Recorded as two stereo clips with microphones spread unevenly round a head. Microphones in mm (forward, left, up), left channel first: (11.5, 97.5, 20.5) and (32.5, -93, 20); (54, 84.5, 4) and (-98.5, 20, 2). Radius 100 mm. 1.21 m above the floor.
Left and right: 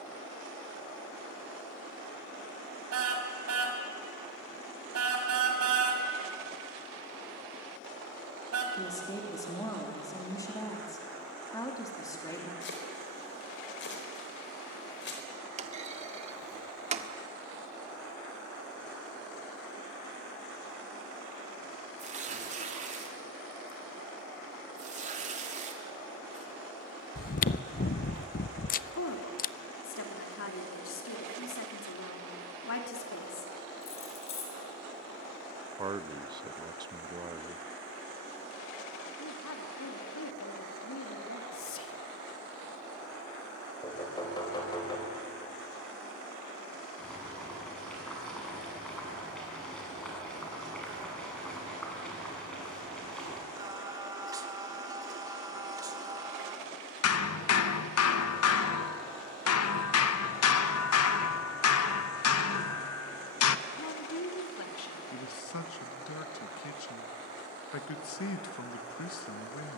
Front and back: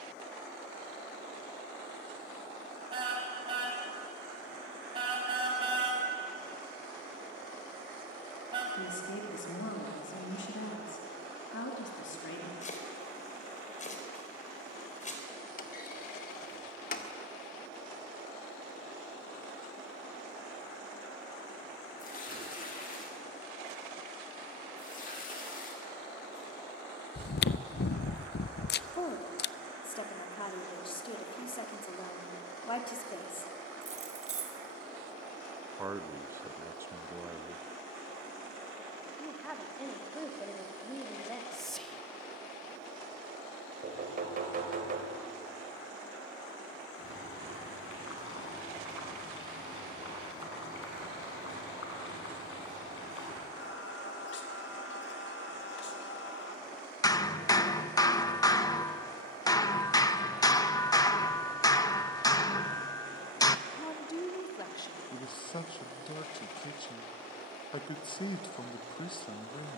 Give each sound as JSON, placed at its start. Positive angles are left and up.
{"t": 2.9, "sound": "a car horn", "azimuth_deg": -90, "distance_m": 4.5}
{"t": 8.7, "sound": "a woman speaking", "azimuth_deg": 25, "distance_m": 3.5}
{"t": 12.6, "sound": "chopping", "azimuth_deg": 65, "distance_m": 4.5}
{"t": 15.6, "sound": "a clunk", "azimuth_deg": -25, "distance_m": 1.6}
{"t": 22.0, "sound": "tearing paper", "azimuth_deg": -30, "distance_m": 3.0}
{"t": 27.1, "sound": "chewing", "azimuth_deg": 50, "distance_m": 0.5}
{"t": 29.0, "sound": "a woman speaking", "azimuth_deg": 80, "distance_m": 3.0}
{"t": 33.8, "sound": "keys jangling", "azimuth_deg": 160, "distance_m": 3.5}
{"t": 35.8, "sound": "a man speaking", "azimuth_deg": -110, "distance_m": 0.6}
{"t": 39.2, "sound": "a woman speaking", "azimuth_deg": 110, "distance_m": 2.5}
{"t": 41.5, "sound": "whispering", "azimuth_deg": 110, "distance_m": 1.2}
{"t": 43.8, "sound": "knocking", "azimuth_deg": 165, "distance_m": 4.0}
{"t": 47.0, "sound": "boiling", "azimuth_deg": 10, "distance_m": 7.5}
{"t": 53.6, "sound": "singing", "azimuth_deg": -10, "distance_m": 1.8}
{"t": 57.0, "sound": "hammering", "azimuth_deg": 95, "distance_m": 1.0}
{"t": 63.7, "sound": "a woman speaking", "azimuth_deg": 90, "distance_m": 2.5}
{"t": 65.1, "sound": "a man speaking", "azimuth_deg": 85, "distance_m": 1.1}